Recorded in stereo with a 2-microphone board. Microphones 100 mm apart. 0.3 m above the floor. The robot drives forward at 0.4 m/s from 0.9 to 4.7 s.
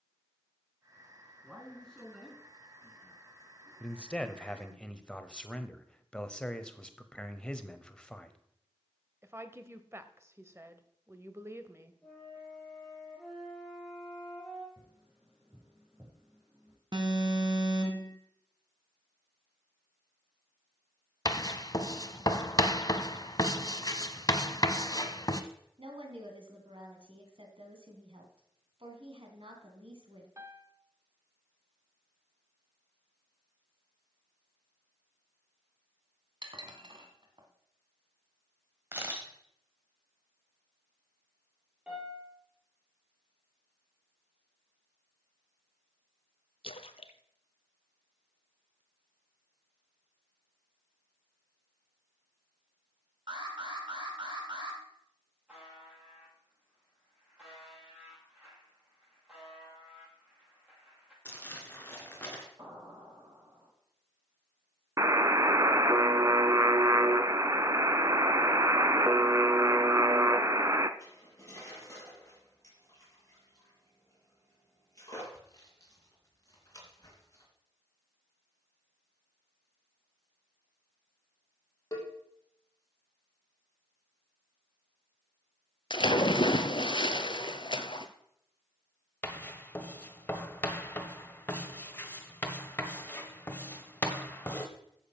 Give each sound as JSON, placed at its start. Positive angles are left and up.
{"t": 1.4, "sound": "a man speaking", "side_deg": 0, "distance_m": 2.5}
{"t": 3.8, "sound": "a man speaking", "side_deg": 10, "distance_m": 0.9}
{"t": 9.2, "sound": "a woman speaking", "side_deg": -25, "distance_m": 1.0}
{"t": 12.0, "sound": "a flute", "side_deg": 10, "distance_m": 4.0}
{"t": 14.8, "sound": "tapping", "side_deg": -10, "distance_m": 5.0}
{"t": 16.9, "sound": "an alarm", "side_deg": -50, "distance_m": 1.9}
{"t": 21.2, "sound": "writing", "side_deg": 40, "distance_m": 1.0}
{"t": 25.8, "sound": "a woman speaking", "side_deg": -65, "distance_m": 3.0}
{"t": 30.4, "sound": "a piano", "side_deg": -30, "distance_m": 0.6}
{"t": 36.4, "sound": "dishes clattering", "side_deg": -50, "distance_m": 1.8}
{"t": 38.9, "sound": "a camera shutter", "side_deg": -25, "distance_m": 2.0}
{"t": 41.9, "sound": "a piano", "side_deg": -10, "distance_m": 4.0}
{"t": 46.6, "sound": "a splash", "side_deg": 85, "distance_m": 0.7}
{"t": 53.3, "sound": "an alarm", "side_deg": -55, "distance_m": 5.5}
{"t": 55.5, "sound": "a buzzer", "side_deg": -10, "distance_m": 6.5}
{"t": 61.2, "sound": "crumpling", "side_deg": 20, "distance_m": 2.5}
{"t": 62.6, "sound": "an explosion", "side_deg": -45, "distance_m": 7.0}
{"t": 65.0, "sound": "a buzzer", "side_deg": -35, "distance_m": 0.6}
{"t": 71.0, "sound": "cutlery clinking", "side_deg": 30, "distance_m": 5.0}
{"t": 75.3, "sound": "sawing", "side_deg": 35, "distance_m": 3.5}
{"t": 81.9, "sound": "a cowbell", "side_deg": 35, "distance_m": 4.0}
{"t": 85.9, "sound": "a splash", "side_deg": 55, "distance_m": 1.0}
{"t": 89.2, "sound": "writing", "side_deg": 20, "distance_m": 1.3}